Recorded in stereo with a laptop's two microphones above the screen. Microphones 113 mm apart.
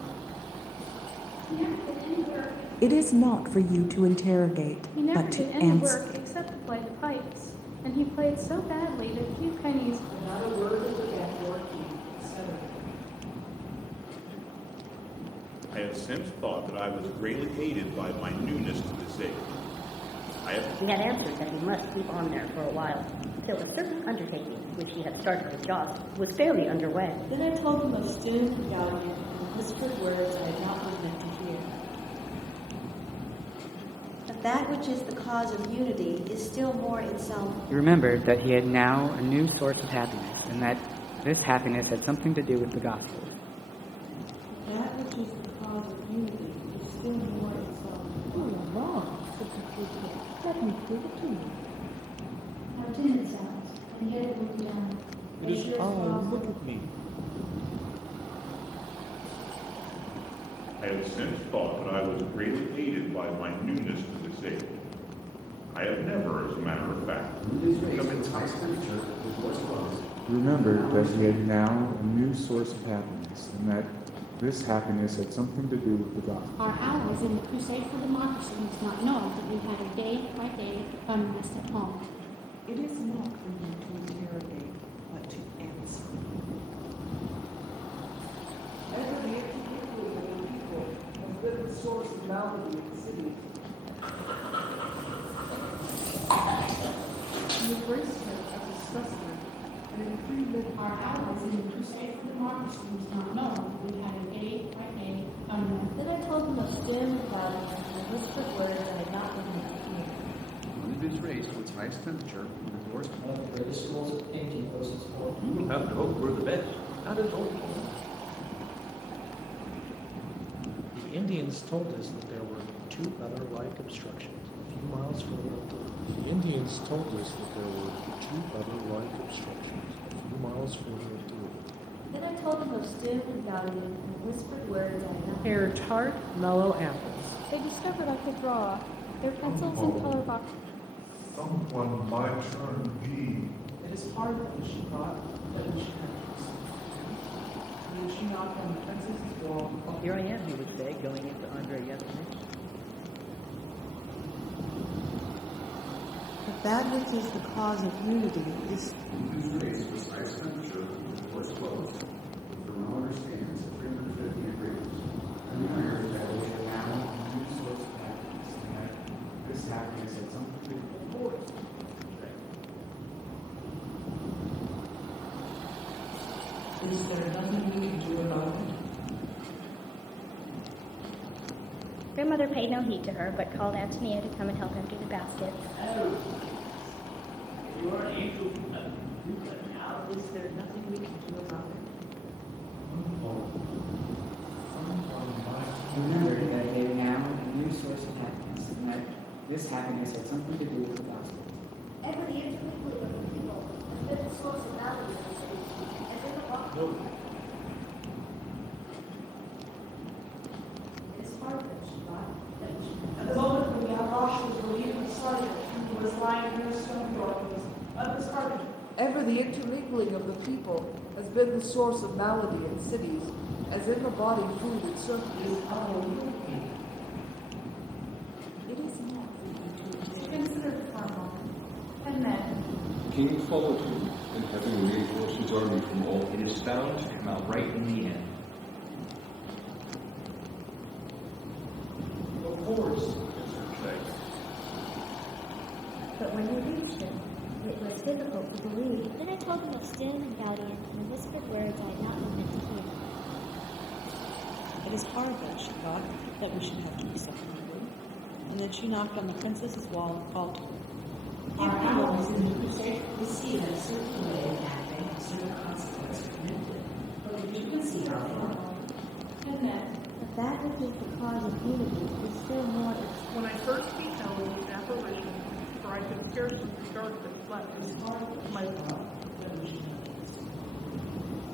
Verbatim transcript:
It is not for you to interrogate, he never but to did any answer. Work except to play the pipes, and he played so badly that few pennies. Not a word of the working, et cetera. I have since thought that I was greatly aided by my newness to this age. I have... He had answered that he must keep on there for a while, till a certain undertaking, which he had started with Joss, was fairly underway. Then I told him of student rebellion and whispered words I had not been meant to hear. But that which is the cause of unity is still more itself. He remembered that he had now a new source of happiness, and that this happiness had something to do with the gospel. That which is the cause of unity is still more itself. Oh, wrong, said Patricia. Let me prove it to you. How dim it sounds, and yet it will be done. It is all, look at me. I have since thought that I was greatly aided by my newness to this age. I have never, as a matter of fact, come in touch with Remember that he had now a new source of happiness, and that this happiness had something to do with the gospel. Our allies in the crusade for democracy must not know that we had a day-by-day unrest at home. It is not for you to interrogate, but to answer. Ever the antiquity of the people has been the source of malady in the city. We embraced her as a specimen, and in free living our allies in the crusade for democracy must not know that we had a day-by-day unrest. Then I told them of sin, rebellion, and whispered words that had not been meant to hear. One of his race to its highest temperature, and the doors one of the greatest schools of painting was its fault. You will have to hope for the best. That is all. The Indians told us that there were two butter-like obstructions a few miles further up the road. The Indians told us that there were two butter-like obstructions a few miles further up the road. Then I told them of stew and rebellion and whispered words I had not. Pair tart, mellow apples. They discovered I could draw. Their pencils oh, and color boxes. Someone my turn be. It is hard that we should not, that we should have this. We should not on the princess's wall. Here I am, he would say, going into Andrei Yevgenyich. But that which is the cause of unity is. Whose race was highest temperature, was closed. The thermometer stands at three hundred fifty degrees. Remember that we are now a new source of happiness, and that this happiness had something to do with the Lord. Is there nothing we can do about it? Their mother paid no heed to her, but called Antonia to come and help empty the baskets. Oh, you are able to do that now. Is there nothing we can do about it? Remember that they are now a new source of happiness, and that this happiness had something to do with the gospel. Ever the intimately of the people has been the source of value in the city, as in the rock. No. It is hard that she thought that we should. At the moment when the Rosh was relieved and started, he was lying near a stone door and was undiscarded. Ever the intermingling of the people has been the source of malady in cities, as in the body food and certainty is unbelievable. It is not for you to consider for a moment. And then the king followed him, and having reinforced his army from all, it is bound to come out right in the end. Of course, Mister Chase. But when he reached him, it was difficult to believe. Then I told him of Stin and Gaudian and whispered words I had not been meant to hear. It is hard that she thought that we should have to be separated. And then she knocked on the princess's wall and called to her. Our allies in the crusade receive a certain way of acting, a certain consequence connected. But we do see our form. And that, but that which is the cause of unity is still more. When I first beheld the apparition, for I could scarcely regard the flesh, my thought that we should have.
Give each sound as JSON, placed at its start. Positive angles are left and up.
{"t": 1.4, "sound": "a woman speaking", "side_deg": 40, "distance_m": 5.0}
{"t": 2.8, "sound": "a woman speaking", "side_deg": 25, "distance_m": 0.6}
{"t": 5.0, "sound": "a woman speaking", "side_deg": 20, "distance_m": 1.4}
{"t": 10.1, "sound": "a woman speaking", "side_deg": 20, "distance_m": 3.0}
{"t": 15.7, "sound": "a man speaking", "side_deg": 0, "distance_m": 1.6}
{"t": 20.8, "sound": "a woman speaking", "side_deg": -15, "distance_m": 0.8}
{"t": 27.3, "sound": "a woman speaking", "side_deg": -70, "distance_m": 1.4}
{"t": 34.3, "sound": "a woman speaking", "side_deg": 0, "distance_m": 2.0}
{"t": 37.7, "sound": "a man speaking", "side_deg": -15, "distance_m": 0.5}
{"t": 44.5, "sound": "a woman speaking", "side_deg": 65, "distance_m": 1.2}
{"t": 48.3, "sound": "a woman speaking", "side_deg": -65, "distance_m": 0.7}
{"t": 52.8, "sound": "a woman speaking", "side_deg": -65, "distance_m": 2.5}
{"t": 55.4, "sound": "a man speaking", "side_deg": -60, "distance_m": 0.5}
{"t": 60.8, "sound": "a man speaking", "side_deg": 15, "distance_m": 1.6}
{"t": 67.4, "sound": "a man speaking", "side_deg": 45, "distance_m": 4.5}
{"t": 70.3, "sound": "a man speaking", "side_deg": -35, "distance_m": 0.7}
{"t": 76.6, "sound": "a woman speaking", "side_deg": -55, "distance_m": 1.5}
{"t": 82.7, "sound": "a woman speaking", "side_deg": -10, "distance_m": 1.2}
{"t": 88.9, "sound": "a woman speaking", "side_deg": -55, "distance_m": 1.5}
{"t": 94.0, "sound": "breathing", "side_deg": 50, "distance_m": 3.0}
{"t": 97.6, "sound": "a woman speaking", "side_deg": 5, "distance_m": 1.9}
{"t": 100.8, "sound": "a woman speaking", "side_deg": -60, "distance_m": 3.0}
{"t": 106.0, "sound": "a woman speaking", "side_deg": 50, "distance_m": 2.0}
{"t": 110.8, "sound": "a man speaking", "side_deg": -10, "distance_m": 1.4}
{"t": 113.2, "sound": "a man speaking", "side_deg": -60, "distance_m": 3.0}
{"t": 115.4, "sound": "a man speaking", "side_deg": -15, "distance_m": 1.9}
{"t": 121.0, "sound": "a man speaking", "side_deg": -10, "distance_m": 0.7}
{"t": 126.1, "sound": "a man speaking", "side_deg": -45, "distance_m": 0.6}
{"t": 132.1, "sound": "a woman speaking", "side_deg": -45, "distance_m": 1.5}
{"t": 135.4, "sound": "a woman speaking", "side_deg": -20, "distance_m": 0.6}
{"t": 137.5, "sound": "a woman speaking", "side_deg": 50, "distance_m": 0.6}
{"t": 139.4, "sound": "a man speaking", "side_deg": 15, "distance_m": 4.5}
{"t": 143.8, "sound": "a woman speaking", "side_deg": 50, "distance_m": 4.5}
{"t": 150.0, "sound": "a man speaking", "side_deg": 15, "distance_m": 0.6}
{"t": 156.5, "sound": "a woman speaking", "side_deg": 30, "distance_m": 0.7}
{"t": 159.1, "sound": "a man speaking", "side_deg": -20, "distance_m": 4.0}
{"t": 165.5, "sound": "a man speaking", "side_deg": 45, "distance_m": 5.0}
{"t": 170.9, "sound": "a man speaking", "side_deg": 15, "distance_m": 1.4}
{"t": 176.8, "sound": "a woman speaking", "side_deg": 50, "distance_m": 1.8}
{"t": 182.2, "sound": "a woman speaking", "side_deg": 10, "distance_m": 0.9}
{"t": 185.7, "sound": "a man speaking", "side_deg": 60, "distance_m": 5.5}
{"t": 190.1, "sound": "a woman speaking", "side_deg": 10, "distance_m": 2.5}
{"t": 192.9, "sound": "a man speaking", "side_deg": -55, "distance_m": 3.5}
{"t": 195.9, "sound": "a man speaking", "side_deg": -55, "distance_m": 2.0}
{"t": 202.0, "sound": "a woman speaking", "side_deg": 50, "distance_m": 3.0}
{"t": 206.7, "sound": "a man speaking", "side_deg": -75, "distance_m": 1.3}
{"t": 211.1, "sound": "a woman speaking", "side_deg": -25, "distance_m": 2.0}
{"t": 213.2, "sound": "a woman speaking", "side_deg": 10, "distance_m": 5.5}
{"t": 219.0, "sound": "a woman speaking", "side_deg": 50, "distance_m": 1.0}
{"t": 225.3, "sound": "a man speaking", "side_deg": 15, "distance_m": 5.5}
{"t": 228.7, "sound": "a woman speaking", "side_deg": 50, "distance_m": 1.7}
{"t": 230.1, "sound": "a woman speaking", "side_deg": 25, "distance_m": 5.0}
{"t": 233.0, "sound": "a man speaking", "side_deg": -65, "distance_m": 1.6}
{"t": 236.3, "sound": "a man speaking", "side_deg": -15, "distance_m": 1.1}
{"t": 242.4, "sound": "a man speaking", "side_deg": 5, "distance_m": 5.0}
{"t": 246.2, "sound": "a woman speaking", "side_deg": 20, "distance_m": 1.5}
{"t": 249.2, "sound": "a woman speaking", "side_deg": -70, "distance_m": 0.5}
{"t": 254.8, "sound": "a woman speaking", "side_deg": 70, "distance_m": 0.6}
{"t": 261.6, "sound": "a woman speaking", "side_deg": -60, "distance_m": 2.0}
{"t": 263.1, "sound": "a man speaking", "side_deg": 5, "distance_m": 5.5}
{"t": 267.5, "sound": "a woman speaking", "side_deg": 70, "distance_m": 2.5}
{"t": 270.2, "sound": "a woman speaking", "side_deg": 35, "distance_m": 1.2}
{"t": 273.3, "sound": "a woman speaking", "side_deg": -15, "distance_m": 1.6}
{"t": 277.7, "sound": "a woman speaking", "side_deg": 75, "distance_m": 2.5}